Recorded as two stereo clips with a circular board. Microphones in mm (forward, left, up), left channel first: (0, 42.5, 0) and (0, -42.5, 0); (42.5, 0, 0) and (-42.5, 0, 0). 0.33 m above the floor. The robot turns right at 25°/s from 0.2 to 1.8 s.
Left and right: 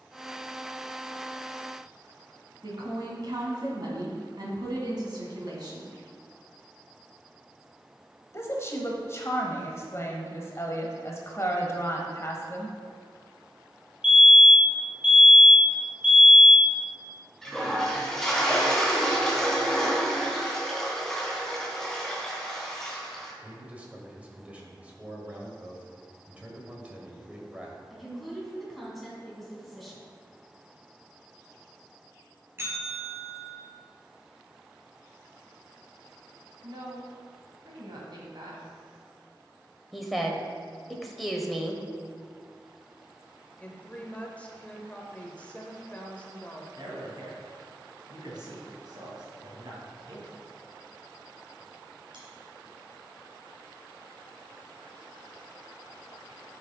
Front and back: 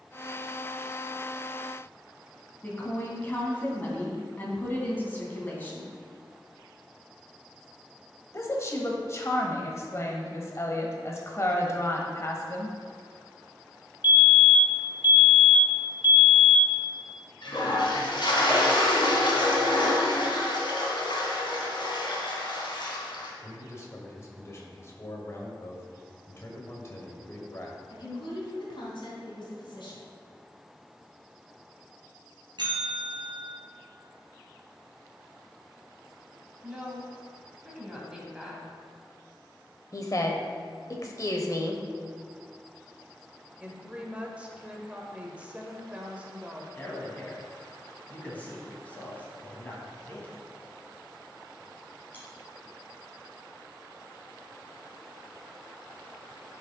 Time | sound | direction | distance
2.6 | a woman speaking | 65° right | 2.5 m
8.3 | a woman speaking | 45° left | 1.5 m
14.0 | a fire alarm | 155° right | 1.9 m
17.4 | a toilet flushing | straight ahead | 3 m
23.4 | a man speaking | 30° right | 1.7 m
27.9 | a woman speaking | straight ahead | 3 m
32.6 | a bell | 150° right | 1.9 m
36.6 | a woman speaking | 100° right | 2.5 m
39.9 | a woman speaking | straight ahead | 1.1 m
43.6 | a woman speaking | 130° left | 1.2 m
46.8 | a man speaking | 65° right | 2.5 m
52.1 | chewing | 70° right | 3 m